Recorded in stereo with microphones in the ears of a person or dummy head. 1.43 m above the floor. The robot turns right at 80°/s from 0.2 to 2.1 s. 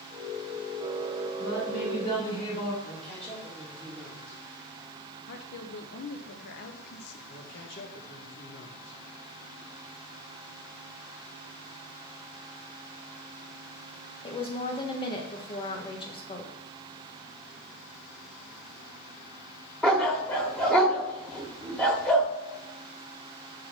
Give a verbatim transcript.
But maybe they'll behave off. They'll catch up with in a few moments. Hartfield will only put her out of conceit. They'll catch up with her in a few moments. It was more than a minute before Aunt Rachel spoke.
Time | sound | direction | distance
1.4 | a woman speaking | 95° left | 3.5 m
2.8 | a man speaking | 5° left (ahead or behind) | 4.5 m
5.3 | a woman speaking | 55° left (ahead or behind) | 0.9 m
7.3 | a man speaking | 60° left (ahead or behind) | 1.9 m
14.2 | a woman speaking | 30° left (ahead or behind) | 1.4 m
19.8 | a dog barking | 5° left (ahead or behind) | 1.4 m